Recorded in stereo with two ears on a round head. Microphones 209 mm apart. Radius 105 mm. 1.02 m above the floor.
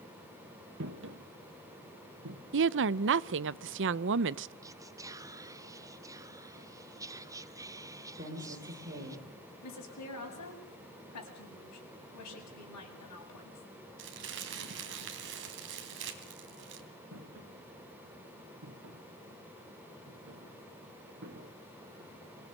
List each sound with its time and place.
0.8 s footsteps: 50° right (ahead or behind), 1.6 m; by 2.4 s 70° right (ahead or behind), 3.5 m
2.5 s a woman speaking: 55° right (ahead or behind), 0.6 m
4.6 s whispering: 15° right (ahead or behind), 1.0 m
8.2 s a woman speaking: 35° right (ahead or behind), 4 m
9.6 s a woman speaking: 75° left (ahead or behind), 8 m
14.0 s crumpling: 50° right (ahead or behind), 2.5 m
17.1 s footsteps: 60° right (ahead or behind), 5 m; by 21.5 s 45° right (ahead or behind), 3 m